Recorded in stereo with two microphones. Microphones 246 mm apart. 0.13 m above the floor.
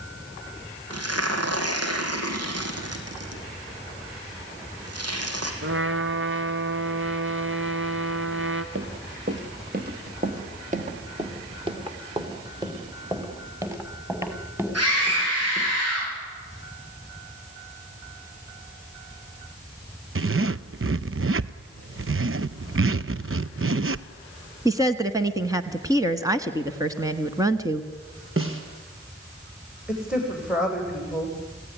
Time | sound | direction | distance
0.9 | tearing paper | 80° right | 3.5 m
5.6 | a trumpet | 55° right (ahead or behind) | 1.0 m
8.8 | running footsteps | 55° right (ahead or behind) | 1.8 m
14.7 | a scream | 80° right | 7 m
20.1 | a zipper | 60° right (ahead or behind) | 0.6 m
24.6 | a woman speaking | 15° right (ahead or behind) | 1.1 m
28.4 | a snare drum | 60° right (ahead or behind) | 2.5 m
29.9 | a woman speaking | 5° right (ahead or behind) | 8 m